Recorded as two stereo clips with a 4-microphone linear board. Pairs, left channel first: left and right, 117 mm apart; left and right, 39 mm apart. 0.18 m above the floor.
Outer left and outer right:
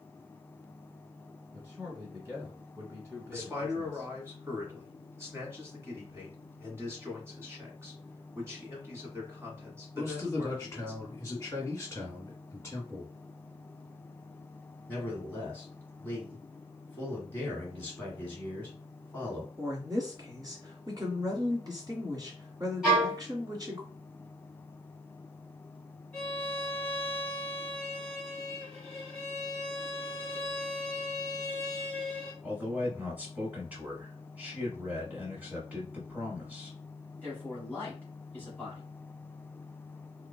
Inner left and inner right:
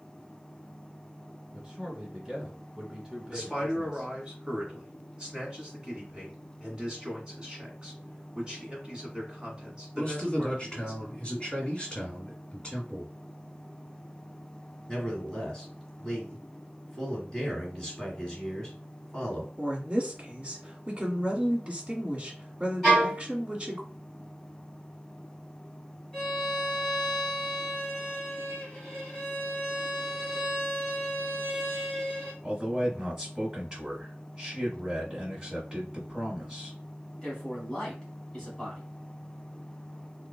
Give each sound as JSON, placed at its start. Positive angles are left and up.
{"t": 1.5, "sound": "a man speaking", "side_deg": -20, "distance_m": 1.7}
{"t": 3.3, "sound": "a man speaking", "side_deg": -20, "distance_m": 1.5}
{"t": 9.9, "sound": "a man speaking", "side_deg": 25, "distance_m": 1.6}
{"t": 14.9, "sound": "a man speaking", "side_deg": 15, "distance_m": 1.5}
{"t": 19.6, "sound": "a woman speaking", "side_deg": -30, "distance_m": 1.5}
{"t": 22.8, "sound": "a violin", "side_deg": -5, "distance_m": 2.0}
{"t": 26.1, "sound": "a violin", "side_deg": 10, "distance_m": 1.9}
{"t": 32.4, "sound": "a man speaking", "side_deg": -15, "distance_m": 1.4}
{"t": 37.2, "sound": "a man speaking", "side_deg": 15, "distance_m": 1.1}